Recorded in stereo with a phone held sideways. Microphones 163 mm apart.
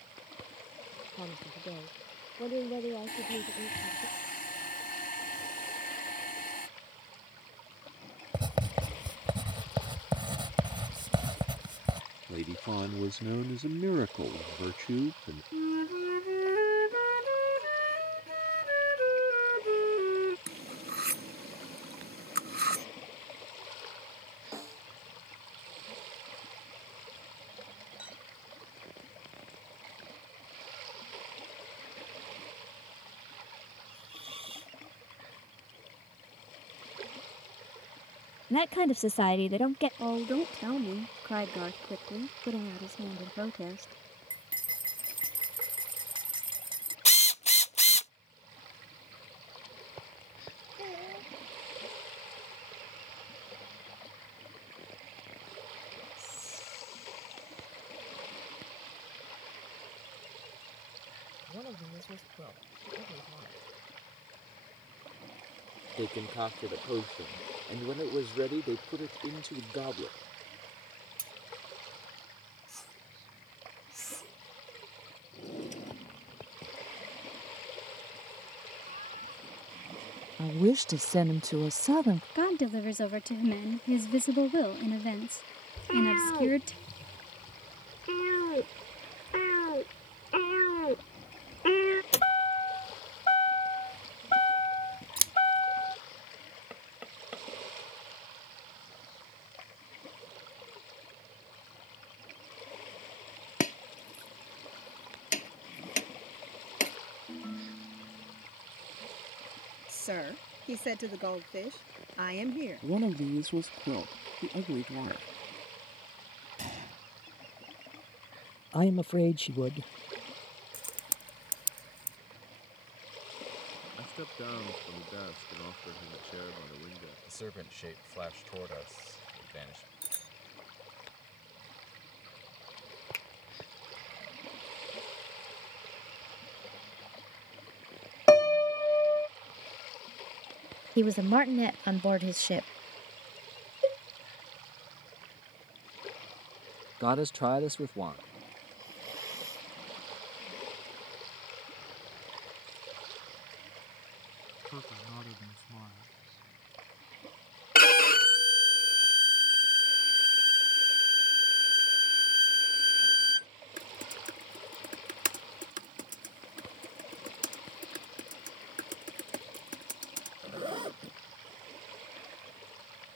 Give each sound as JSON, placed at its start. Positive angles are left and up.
{"t": 1.2, "sound": "a woman speaking", "side_deg": 25}
{"t": 3.1, "sound": "a blender", "side_deg": 65}
{"t": 8.3, "sound": "writing", "side_deg": -30}
{"t": 12.3, "sound": "a man speaking", "side_deg": -70}
{"t": 15.5, "sound": "a flute", "side_deg": -65}
{"t": 20.5, "sound": "cutlery clinking", "side_deg": -80}
{"t": 24.5, "sound": "a snare drum", "side_deg": -20}
{"t": 28.0, "sound": "a clink", "side_deg": -10}
{"t": 33.9, "sound": "a hiss", "side_deg": -35}
{"t": 38.5, "sound": "a woman speaking", "side_deg": 40}
{"t": 40.0, "sound": "a woman speaking", "side_deg": -20}
{"t": 44.3, "sound": "cutlery clinking", "side_deg": -30}
{"t": 47.0, "sound": "a drill", "side_deg": 45}
{"t": 50.8, "sound": "a child speaking", "side_deg": -50}
{"t": 56.2, "sound": "whispering", "side_deg": 15}
{"t": 61.5, "sound": "a woman speaking", "side_deg": -25}
{"t": 66.0, "sound": "a man speaking", "side_deg": -30}
{"t": 71.2, "sound": "cutlery clinking", "side_deg": -60}
{"t": 72.7, "sound": "a whoosh", "side_deg": 0}
{"t": 75.3, "sound": "a drawer", "side_deg": 50}
{"t": 78.9, "sound": "laughter", "side_deg": -50}
{"t": 80.4, "sound": "a woman speaking", "side_deg": -20}
{"t": 82.3, "sound": "a woman speaking", "side_deg": 55}
{"t": 85.8, "sound": "a cat meowing", "side_deg": 50}
{"t": 92.1, "sound": "a chime", "side_deg": 40}
{"t": 95.2, "sound": "scissors", "side_deg": -65}
{"t": 96.7, "sound": "knocking", "side_deg": -10}
{"t": 103.6, "sound": "chopping", "side_deg": 50}
{"t": 107.3, "sound": "a ringtone", "side_deg": 10}
{"t": 109.9, "sound": "a woman speaking", "side_deg": -70}
{"t": 112.8, "sound": "a woman speaking", "side_deg": -60}
{"t": 116.6, "sound": "a gunshot", "side_deg": -50}
{"t": 118.7, "sound": "a man speaking", "side_deg": 35}
{"t": 120.7, "sound": "a crack", "side_deg": -30}
{"t": 124.0, "sound": "a man speaking", "side_deg": 35}
{"t": 127.3, "sound": "a man speaking", "side_deg": 0}
{"t": 130.0, "sound": "a bicycle bell", "side_deg": 45}
{"t": 133.1, "sound": "a finger snap", "side_deg": 15}
{"t": 138.3, "sound": "a piano", "side_deg": 20}
{"t": 141.0, "sound": "a woman speaking", "side_deg": -55}
{"t": 143.8, "sound": "a cowbell", "side_deg": -50}
{"t": 147.0, "sound": "a man speaking", "side_deg": -35}
{"t": 148.8, "sound": "a hiss", "side_deg": -20}
{"t": 154.7, "sound": "a man speaking", "side_deg": 15}
{"t": 157.8, "sound": "a violin", "side_deg": 65}
{"t": 163.8, "sound": "typing on a keyboard", "side_deg": -55}
{"t": 170.4, "sound": "a zipper", "side_deg": -30}